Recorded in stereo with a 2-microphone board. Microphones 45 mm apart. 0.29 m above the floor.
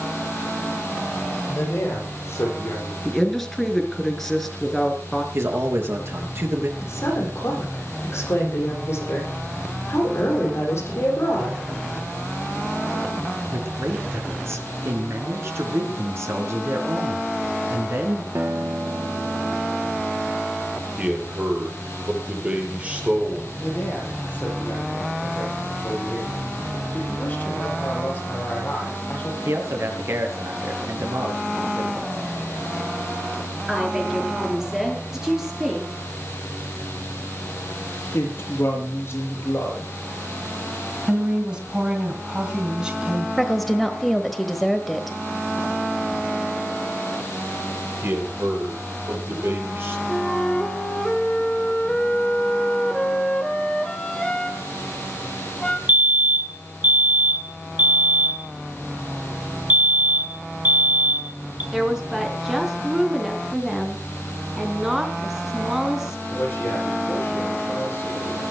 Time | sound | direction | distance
1.5 | a man speaking | 70° left (ahead or behind) | 8.5 m
3.0 | a woman speaking | 5° left (ahead or behind) | 3.5 m
5.3 | a man speaking | 65° right (ahead or behind) | 4.5 m
6.8 | a woman speaking | 65° left (ahead or behind) | 9.5 m
13.5 | a man speaking | 65° right (ahead or behind) | 4 m
18.4 | a guitar | 50° right (ahead or behind) | 2 m
21.0 | a man speaking | 30° right (ahead or behind) | 6 m
23.5 | a man speaking | 40° left (ahead or behind) | 9.5 m
29.4 | a man speaking | 80° right | 4.5 m
33.7 | a woman speaking | 10° right (ahead or behind) | 6 m
38.1 | a woman speaking | 60° left (ahead or behind) | 7 m
41.1 | a woman speaking | 25° right (ahead or behind) | 3 m
43.4 | a woman speaking | centre (ahead or behind) | 1.5 m
48.0 | a man speaking | 60° right (ahead or behind) | 7 m
50.1 | a flute | 10° left (ahead or behind) | 1.8 m
55.9 | a fire alarm | 40° right (ahead or behind) | 4 m
61.7 | a woman speaking | 10° right (ahead or behind) | 3.5 m
66.3 | a man speaking | 45° left (ahead or behind) | 9 m